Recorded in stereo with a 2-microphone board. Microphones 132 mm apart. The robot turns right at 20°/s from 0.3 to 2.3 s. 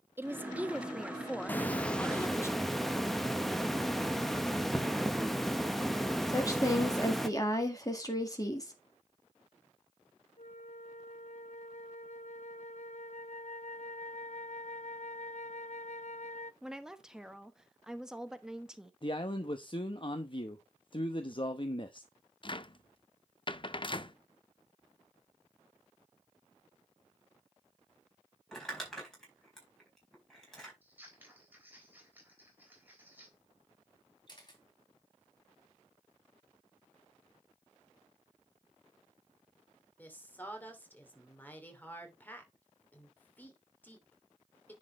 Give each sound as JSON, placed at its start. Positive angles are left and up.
{"t": 0.2, "sound": "a woman speaking", "azimuth_deg": -20, "distance_m": 1.0}
{"t": 1.5, "sound": "a hiss", "side_deg": 15, "distance_m": 0.9}
{"t": 6.3, "sound": "a woman speaking", "side_deg": 25, "distance_m": 1.7}
{"t": 10.4, "sound": "a flute", "side_deg": 60, "distance_m": 0.6}
{"t": 16.6, "sound": "a woman speaking", "side_deg": -5, "distance_m": 1.0}
{"t": 19.0, "sound": "a man speaking", "side_deg": 40, "distance_m": 0.8}
{"t": 22.4, "sound": "a cupboard door", "side_deg": 40, "distance_m": 0.5}
{"t": 28.5, "sound": "crumpling", "side_deg": 5, "distance_m": 4.5}
{"t": 30.8, "sound": "scissors", "side_deg": -15, "distance_m": 4.0}
{"t": 34.3, "sound": "a camera shutter", "side_deg": 35, "distance_m": 2.5}
{"t": 40.0, "sound": "a woman speaking", "side_deg": 15, "distance_m": 2.5}